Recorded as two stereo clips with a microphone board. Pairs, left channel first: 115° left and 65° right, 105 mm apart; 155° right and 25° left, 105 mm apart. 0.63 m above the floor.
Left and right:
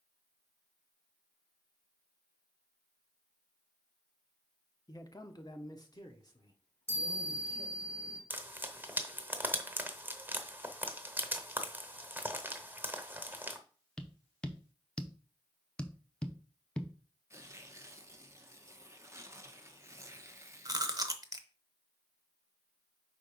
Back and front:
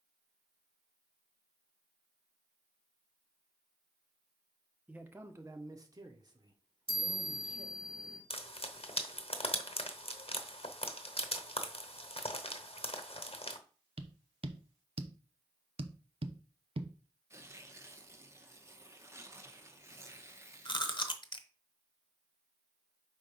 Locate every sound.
4.9 s a man speaking: 95° left, 0.7 m; by 7.8 s 60° left, 2.5 m
6.9 s a chime: 45° left, 2.5 m
8.3 s frying: 140° right, 0.8 m
14.0 s tapping: 35° left, 0.6 m
17.3 s tearing paper: 25° right, 0.8 m
20.6 s chewing: 120° right, 0.9 m